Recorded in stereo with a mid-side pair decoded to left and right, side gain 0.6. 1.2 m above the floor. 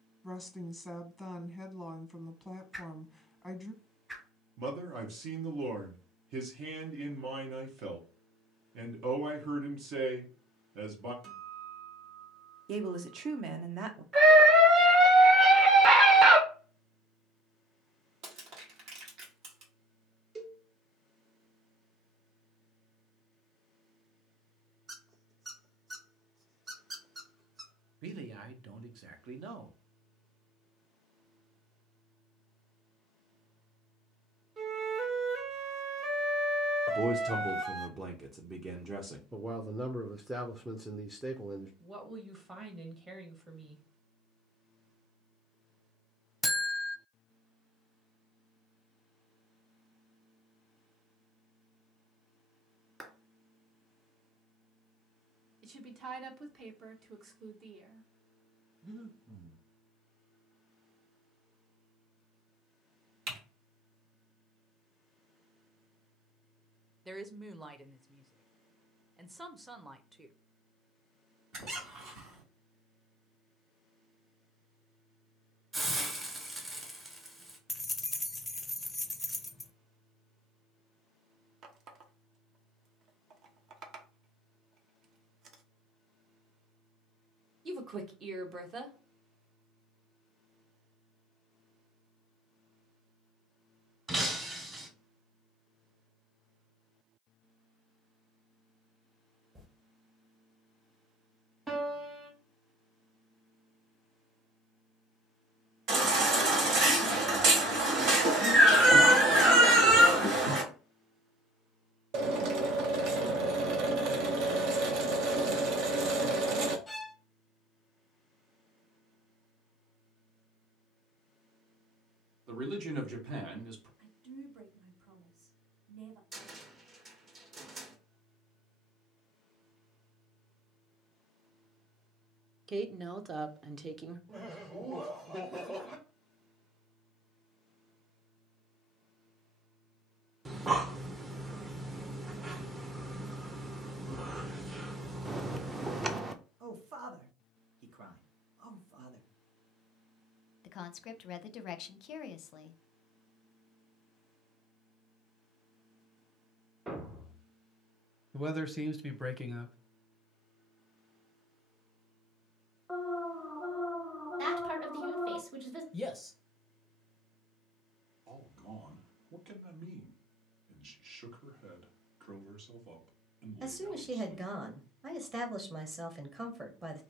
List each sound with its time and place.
0.2 s a woman speaking: straight ahead, 0.9 m
2.7 s a whoosh: 15° right, 1.7 m
4.6 s a man speaking: 65° right, 0.9 m
11.2 s a guitar: 70° right, 1.4 m
12.7 s a woman speaking: 55° right, 0.8 m
14.1 s a scream: 45° right, 1.5 m
18.2 s crushing: 65° right, 1.5 m
20.4 s a cowbell: 35° right, 0.9 m
24.9 s a squeak: 30° right, 1.0 m
28.0 s a man speaking: 70° right, 0.7 m
34.6 s a flute: 35° right, 0.7 m
36.9 s a man speaking: 35° right, 0.7 m
39.3 s a man speaking: 15° right, 0.6 m
41.8 s a woman speaking: 25° right, 1.3 m
46.4 s a buzzer: 10° left, 0.7 m
53.0 s a clap: 15° right, 1.4 m
55.6 s a woman speaking: 50° right, 1.0 m
58.8 s breathing: 20° right, 1.6 m
63.3 s typing on a keyboard: 65° right, 1.6 m
67.0 s a woman speaking: 10° right, 0.6 m
71.5 s a squeak: 60° right, 1.8 m
75.7 s a hiss: 15° right, 1.7 m
77.7 s keys jangling: 5° left, 0.5 m
81.6 s a running tap: 55° right, 0.7 m
87.7 s a woman speaking: 45° right, 1.1 m
94.1 s breaking glass: 20° right, 1.6 m
99.5 s a toilet flushing: 25° right, 1.0 m
101.7 s a piano: 20° right, 1.4 m
105.9 s a baby crying: 65° right, 1.9 m
112.1 s a drill: 65° right, 0.7 m
116.9 s a violin: 10° left, 0.6 m
122.5 s a man speaking: 55° right, 1.3 m
124.0 s a woman speaking: 65° right, 1.8 m
126.3 s a cupboard door: 35° right, 1.1 m
132.7 s a woman speaking: 30° right, 0.7 m
134.3 s laughter: 30° right, 1.2 m
140.4 s breathing: 20° right, 0.7 m
145.2 s a bell: 25° right, 0.5 m
146.6 s a man speaking: 70° right, 1.2 m
150.6 s a woman speaking: 60° left, 0.5 m
156.9 s a thud: 15° right, 1.5 m
158.3 s a man speaking: 5° right, 0.8 m
162.9 s an alarm: straight ahead, 0.7 m
164.4 s a woman speaking: 65° right, 1.6 m
165.9 s a man speaking: 10° left, 0.7 m
168.3 s a man speaking: 60° right, 1.2 m
173.6 s a woman speaking: 25° right, 1.2 m